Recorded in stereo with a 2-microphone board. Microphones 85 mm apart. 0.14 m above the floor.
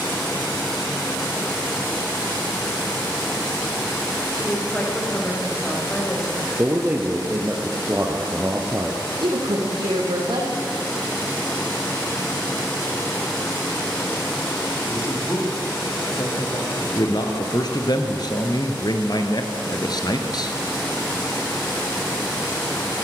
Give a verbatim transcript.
What do they do? They let the slaughter on all sides. You couldn't hear her, but... Would not the first of them who saw me wring my neck at a snipe's?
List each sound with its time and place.
4.4 s a woman speaking: 10° left (ahead or behind), 8.5 m
6.6 s a man speaking: 20° right (ahead or behind), 2.5 m
9.2 s a woman speaking: 70° right (ahead or behind), 7 m
14.9 s a man speaking: 40° left (ahead or behind), 9 m
16.9 s a man speaking: 55° left (ahead or behind), 2.5 m